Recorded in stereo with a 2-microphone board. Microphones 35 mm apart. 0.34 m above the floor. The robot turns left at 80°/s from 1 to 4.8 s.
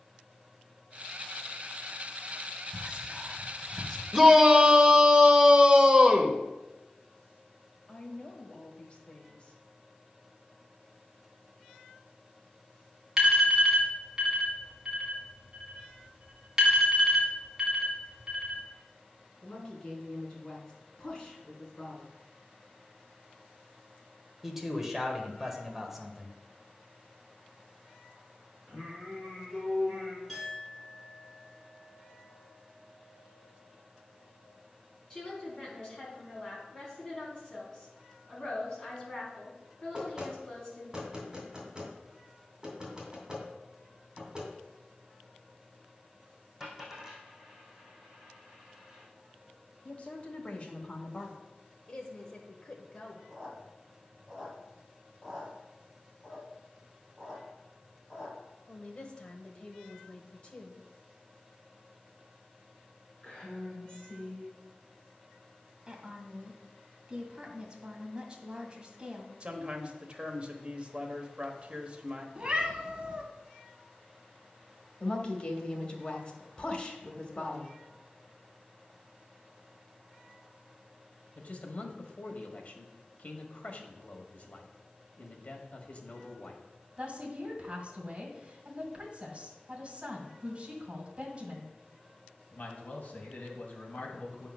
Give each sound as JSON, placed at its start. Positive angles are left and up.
{"t": 2.7, "sound": "whispering", "azimuth_deg": -115, "distance_m": 1.2}
{"t": 4.1, "sound": "a shout", "side_deg": -5, "distance_m": 1.0}
{"t": 7.9, "sound": "a woman speaking", "side_deg": 35, "distance_m": 1.4}
{"t": 13.2, "sound": "an alarm", "side_deg": -20, "distance_m": 2.0}
{"t": 19.4, "sound": "a woman speaking", "side_deg": 20, "distance_m": 3.0}
{"t": 24.4, "sound": "a man speaking", "side_deg": -10, "distance_m": 1.3}
{"t": 28.7, "sound": "singing", "side_deg": 10, "distance_m": 4.0}
{"t": 30.3, "sound": "a clink", "side_deg": 0, "distance_m": 3.0}
{"t": 35.1, "sound": "a woman speaking", "side_deg": 20, "distance_m": 3.5}
{"t": 39.9, "sound": "knocking", "side_deg": -20, "distance_m": 2.5}
{"t": 46.6, "sound": "a dropped coin", "side_deg": -10, "distance_m": 3.5}
{"t": 49.9, "sound": "a woman speaking", "side_deg": 45, "distance_m": 1.7}
{"t": 51.9, "sound": "a woman speaking", "side_deg": 25, "distance_m": 1.1}
{"t": 53.3, "sound": "a squeak", "side_deg": -10, "distance_m": 4.5}
{"t": 58.7, "sound": "a woman speaking", "side_deg": 30, "distance_m": 1.2}
{"t": 63.2, "sound": "a woman speaking", "side_deg": 25, "distance_m": 4.0}
{"t": 65.9, "sound": "a woman speaking", "side_deg": -25, "distance_m": 1.8}
{"t": 69.4, "sound": "a man speaking", "side_deg": -35, "distance_m": 1.1}
{"t": 72.3, "sound": "a cat meowing", "side_deg": -30, "distance_m": 1.2}
{"t": 75.0, "sound": "a woman speaking", "side_deg": 35, "distance_m": 1.5}
{"t": 81.3, "sound": "a man speaking", "side_deg": 45, "distance_m": 1.3}
{"t": 87.0, "sound": "a woman speaking", "side_deg": -35, "distance_m": 2.5}
{"t": 92.5, "sound": "a man speaking", "side_deg": 55, "distance_m": 2.0}